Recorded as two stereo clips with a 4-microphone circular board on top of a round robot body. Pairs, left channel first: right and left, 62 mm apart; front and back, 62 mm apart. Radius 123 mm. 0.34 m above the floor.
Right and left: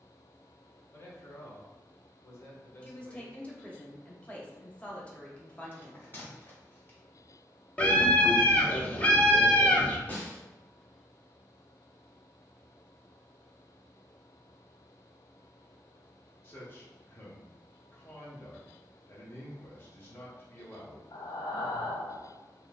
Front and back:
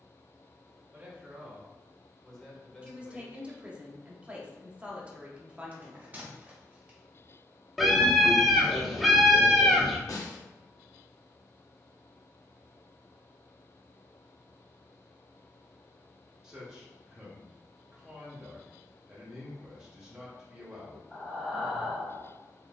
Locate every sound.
0.9 s a man speaking: 115° right, 1.8 m; by 3.4 s 50° right, 1.6 m
2.8 s a woman speaking: 135° right, 1.2 m
5.7 s a bell: 125° right, 1.8 m
7.8 s a scream: 90° right, 1.2 m
10.1 s a snare drum: 25° right, 1.1 m
16.4 s a man speaking: 105° right, 1.3 m
21.1 s breathing: 95° right, 0.7 m